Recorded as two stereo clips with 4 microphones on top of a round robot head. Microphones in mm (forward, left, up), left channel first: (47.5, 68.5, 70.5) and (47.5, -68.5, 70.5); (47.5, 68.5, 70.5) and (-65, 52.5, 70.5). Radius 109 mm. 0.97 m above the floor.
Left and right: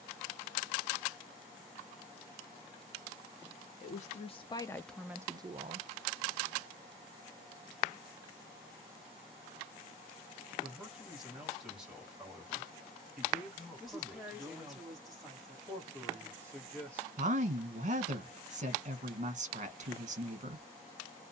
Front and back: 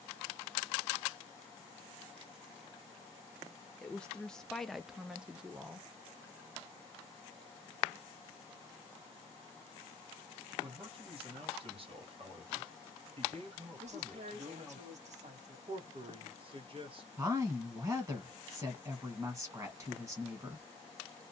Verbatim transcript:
It was through spite I tormented you all. When Hercules announced himself, however, he gave him a permit to go down to his decisive. Porphyry suggests... Fine weather, said every muskrat to his neighbor.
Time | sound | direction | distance
3.8 | a woman speaking | 90° left | 0.9 m
10.6 | a man speaking | 175° right | 1.3 m
13.8 | a woman speaking | straight behind | 1.2 m
15.7 | a man speaking | 170° left | 1.3 m
17.2 | a woman speaking | 110° right | 1.2 m